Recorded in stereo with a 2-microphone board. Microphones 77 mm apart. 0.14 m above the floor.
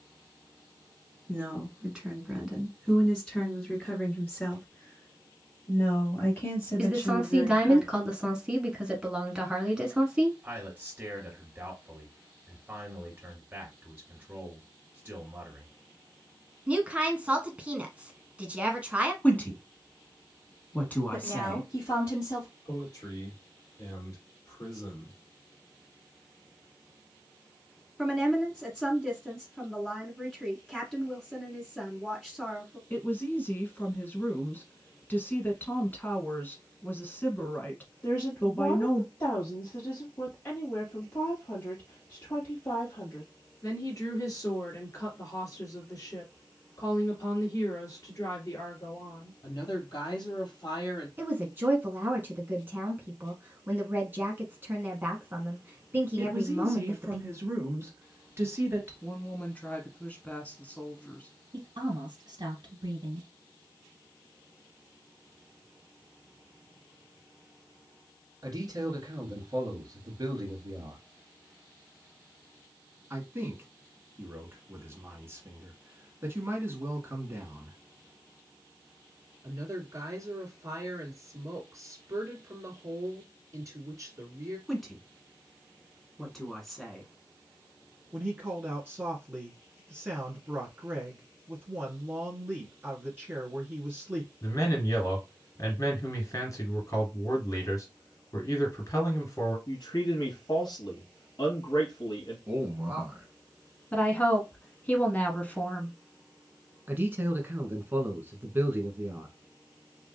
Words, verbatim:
"No," returned Brandon, who in his turn was recovering himself. "No, I can't say Is that the Sancy diamond called the Sancy because it belonged to Harley de Sancy?" Pilot stared at her doubtfully, and finally turned back to his control, still muttering. "New kind salted peanuts. Did you ever try it?" "Winty, what do I but say?" Now he found himself poetry and prison. From an eminence at some distance from the line of retreat, Captain Wilson and his son watched sorrowfully. It was easy from his rooms to see that Tom Towers was a Sybarite. "There's a though by no thousands that isn't worth anywhere from five hundred to twenty-five hundred. Then he drew his sword and cut the hawsers of the ship, calling upon the heroes to drive the Argo on. Another geyser of fire and... It was a joyful hour to the good town people when the red jackets turned their backs on them, thinking it every moment of the... It was easy from his rooms to see that one woman tried to push past the soldiers. He almost stopped breathing. A detailed account then follows of the building of the Ark. "I think," he wrote with his mind's finger, "that you might as well come down." Another geyser of fire and smoke spurted from the hole into which the rear... "Winty, what do I say?" When he called out softly, the sound brought Greg with one long leap out of the chair where he was sleeping. The men in yellow, and men whom he fancied were called ward leaders, were either propelling him forward... "You treated me falsely, ungratefully, and... Oh my. But I hope he will now reform." A detailed account then follows of the building of the Ark.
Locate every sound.
1.3 s a woman speaking: 15° right (ahead or behind), 1.4 m; by 7.8 s 40° left (ahead or behind), 3.5 m
6.8 s a woman speaking: 10° right (ahead or behind), 1.1 m
10.4 s a man speaking: 25° right (ahead or behind), 2 m
16.7 s a woman speaking: 15° right (ahead or behind), 1.0 m
19.2 s a woman speaking: 20° left (ahead or behind), 1.7 m
21.1 s a woman speaking: 40° left (ahead or behind), 3 m
22.6 s a man speaking: 40° left (ahead or behind), 3 m
28.0 s a woman speaking: 5° left (ahead or behind), 1.4 m
32.9 s a woman speaking: 25° left (ahead or behind), 1.3 m
38.0 s a woman speaking: 40° left (ahead or behind), 3 m
43.6 s a woman speaking: 45° left (ahead or behind), 3 m
49.4 s a woman speaking: 60° left (ahead or behind), 3.5 m
51.2 s a woman speaking: 25° right (ahead or behind), 1.2 m
56.2 s a woman speaking: 30° right (ahead or behind), 1.7 m
59.0 s a woman speaking: 20° left (ahead or behind), 1.1 m
61.5 s a woman speaking: 65° right (ahead or behind), 2.5 m
68.4 s a man speaking: 50° right (ahead or behind), 2 m
73.1 s a man speaking: 30° right (ahead or behind), 1.7 m
79.4 s a woman speaking: 40° right (ahead or behind), 2 m
84.7 s a woman speaking: 5° left (ahead or behind), 1.6 m
88.1 s a man speaking: 25° right (ahead or behind), 1.4 m
94.4 s a man speaking: 45° left (ahead or behind), 2 m
99.7 s a man speaking: 60° left (ahead or behind), 3 m
102.5 s a man speaking: 20° right (ahead or behind), 1.3 m
103.9 s a woman speaking: 20° left (ahead or behind), 1.1 m
106.9 s a man speaking: 25° right (ahead or behind), 1.2 m